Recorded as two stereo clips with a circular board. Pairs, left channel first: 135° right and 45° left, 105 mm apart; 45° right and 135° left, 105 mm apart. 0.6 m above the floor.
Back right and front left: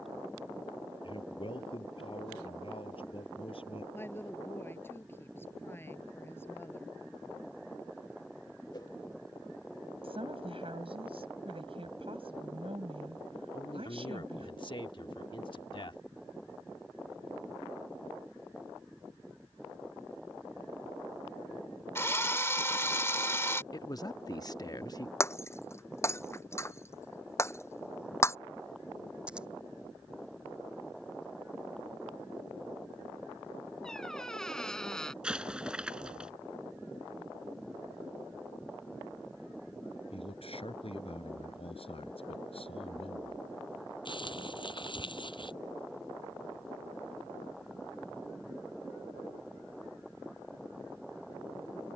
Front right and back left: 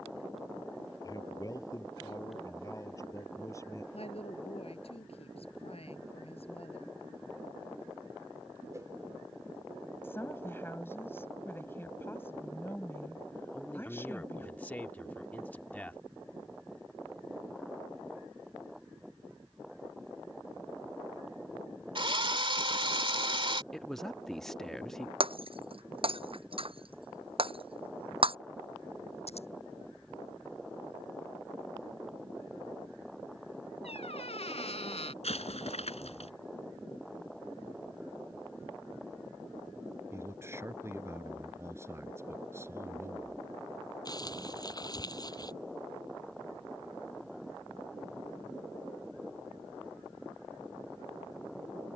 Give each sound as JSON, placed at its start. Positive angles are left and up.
{"t": 1.0, "sound": "a man speaking", "azimuth_deg": -100}
{"t": 3.9, "sound": "a woman speaking", "azimuth_deg": -65}
{"t": 8.7, "sound": "a whoosh", "azimuth_deg": -170}
{"t": 10.0, "sound": "a woman speaking", "azimuth_deg": 25}
{"t": 13.5, "sound": "a man speaking", "azimuth_deg": -115}
{"t": 21.9, "sound": "a drill", "azimuth_deg": 160}
{"t": 23.7, "sound": "a man speaking", "azimuth_deg": -130}
{"t": 25.2, "sound": "breaking glass", "azimuth_deg": 160}
{"t": 29.3, "sound": "scissors", "azimuth_deg": -35}
{"t": 33.8, "sound": "a squeak", "azimuth_deg": -50}
{"t": 35.2, "sound": "an explosion", "azimuth_deg": -35}
{"t": 40.1, "sound": "a man speaking", "azimuth_deg": -160}
{"t": 44.0, "sound": "crumpling", "azimuth_deg": -95}